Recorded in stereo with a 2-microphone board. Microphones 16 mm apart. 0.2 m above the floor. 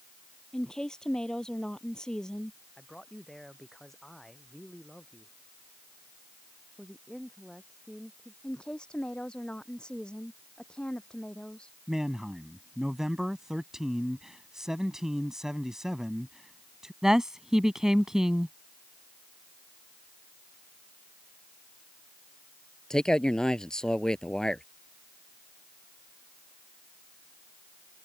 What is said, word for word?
In case tomatoes are not in season. I brought you there because I really love you. For the intellect seems to... In case tomatoes are not in season, a can of tomatoes. Mannheim, November thirteenth, seventeen seventy-seven. To... Thus he became king. Take out your knives and saw away at the wires.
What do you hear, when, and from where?
0.5 s a woman speaking: 45° left (ahead or behind)
2.8 s a man speaking: 25° left (ahead or behind)
6.8 s a woman speaking: centre (ahead or behind)
8.4 s a woman speaking: 70° left (ahead or behind)
11.9 s a man speaking: 35° right (ahead or behind)
17.0 s a woman speaking: 35° right (ahead or behind)
22.9 s a man speaking: 50° left (ahead or behind)